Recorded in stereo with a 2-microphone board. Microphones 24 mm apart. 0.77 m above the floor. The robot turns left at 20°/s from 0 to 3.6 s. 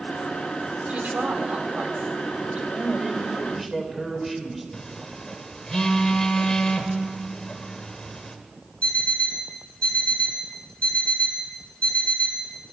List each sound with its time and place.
0.9 s a woman speaking: 60° right, 3 m; by 2.6 s 95° right, 3 m
2.7 s a man speaking: 20° right (ahead or behind), 3 m; by 4.6 s 5° right (ahead or behind), 3 m
4.7 s a phone buzzing: 20° left (ahead or behind), 1.5 m
8.8 s an alarm clock: 55° left (ahead or behind), 5.5 m